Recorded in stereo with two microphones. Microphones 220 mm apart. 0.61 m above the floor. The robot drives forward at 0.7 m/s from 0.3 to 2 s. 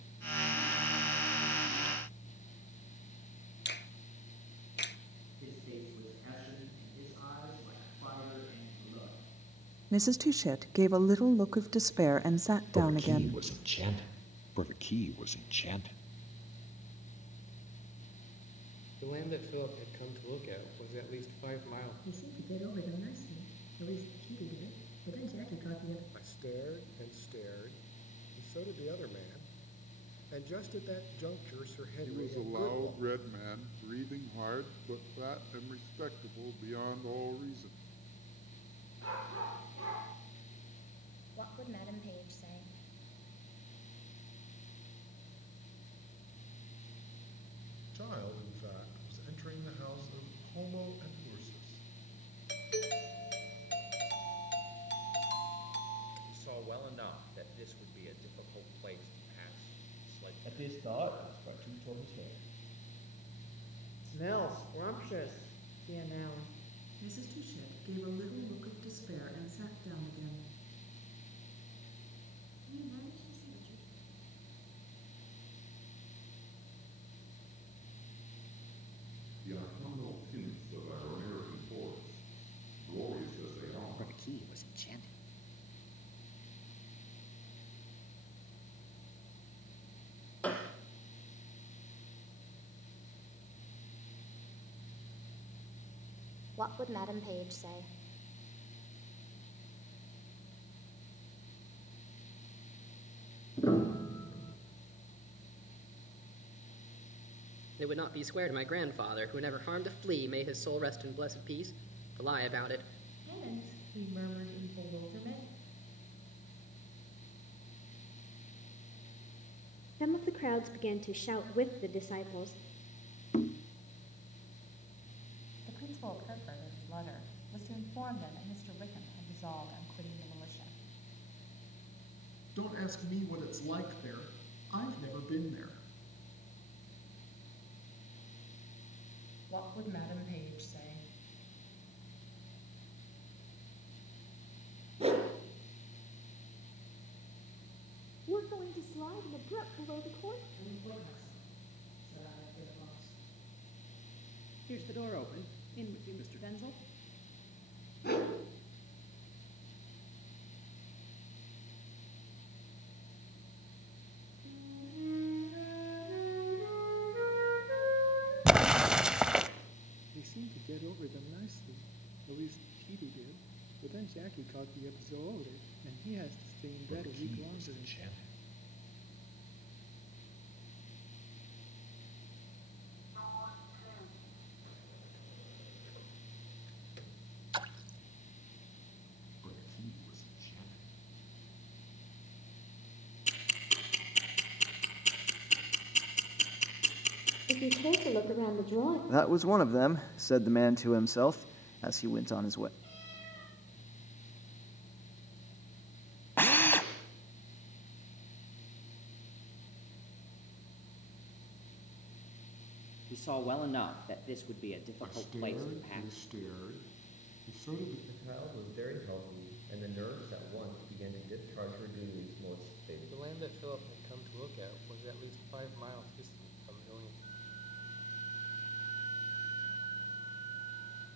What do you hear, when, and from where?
3.6 s a finger snap: 50° left (ahead or behind), 0.7 m
5.4 s a man speaking: 75° right (ahead or behind), 7 m
9.9 s a woman speaking: 15° right (ahead or behind), 0.7 m
12.8 s a man speaking: 30° right (ahead or behind), 2 m
14.6 s a man speaking: 30° left (ahead or behind), 0.6 m
19.0 s a man speaking: 40° left (ahead or behind), 2.5 m
22.1 s a man speaking: 65° left (ahead or behind), 7 m
26.1 s a man speaking: 65° left (ahead or behind), 1.7 m
32.0 s a man speaking: 45° right (ahead or behind), 1.1 m
39.0 s a dog barking: 80° right, 7 m
41.4 s a woman speaking: 45° left (ahead or behind), 2.5 m
47.9 s a man speaking: 65° right (ahead or behind), 3.5 m
52.5 s a doorbell: 55° left (ahead or behind), 2 m
56.3 s a man speaking: 55° right (ahead or behind), 2 m
60.5 s a man speaking: 35° right (ahead or behind), 2.5 m
64.0 s a woman speaking: 50° left (ahead or behind), 2 m
67.0 s a woman speaking: 65° right (ahead or behind), 7 m
72.7 s a woman speaking: 75° right (ahead or behind), 7 m
79.4 s a man speaking: 50° right (ahead or behind), 9.5 m
84.0 s a man speaking: 45° left (ahead or behind), 1.5 m
90.4 s a gunshot: 5° left (ahead or behind), 6 m
96.6 s a woman speaking: 15° right (ahead or behind), 1.9 m
103.6 s a piano: 15° left (ahead or behind), 3.5 m
107.8 s a man speaking: 60° right (ahead or behind), 1.4 m
113.2 s a woman speaking: 60° right (ahead or behind), 3.5 m
120.0 s a woman speaking: 35° left (ahead or behind), 1.4 m
123.3 s knocking: 30° left (ahead or behind), 0.6 m
125.7 s a woman speaking: 10° left (ahead or behind), 4.5 m
132.6 s a woman speaking: 70° left (ahead or behind), 4.5 m
139.5 s a woman speaking: 50° left (ahead or behind), 4.5 m
145.0 s a whoosh: 30° right (ahead or behind), 4.5 m
148.3 s a woman speaking: 20° left (ahead or behind), 2.0 m
150.6 s a man speaking: 30° left (ahead or behind), 8.5 m
154.7 s a woman speaking: 45° left (ahead or behind), 1.5 m
158.0 s a whoosh: 45° left (ahead or behind), 5 m
164.4 s a flute: 65° right (ahead or behind), 8.5 m
168.4 s an explosion: 5° right (ahead or behind), 1.0 m
170.1 s a man speaking: 40° right (ahead or behind), 1.4 m
176.9 s a man speaking: 45° right (ahead or behind), 2.5 m
183.2 s a sliding door: 50° left (ahead or behind), 1.1 m
187.5 s a splash: 25° right (ahead or behind), 0.6 m
189.4 s a man speaking: 15° left (ahead or behind), 5.5 m
193.3 s ticking: 35° left (ahead or behind), 3 m
197.5 s a woman speaking: 25° left (ahead or behind), 2.5 m
199.1 s a man speaking: 15° left (ahead or behind), 0.6 m
202.8 s a cat meowing: 30° left (ahead or behind), 8.5 m
206.4 s a drill: 10° left (ahead or behind), 1.6 m
213.1 s a man speaking: 35° left (ahead or behind), 1.4 m
215.0 s a man speaking: centre (ahead or behind), 4.5 m
218.1 s a man speaking: 60° right (ahead or behind), 3.5 m
223.1 s a man speaking: 20° right (ahead or behind), 2 m
227.2 s a flute: 35° left (ahead or behind), 1.7 m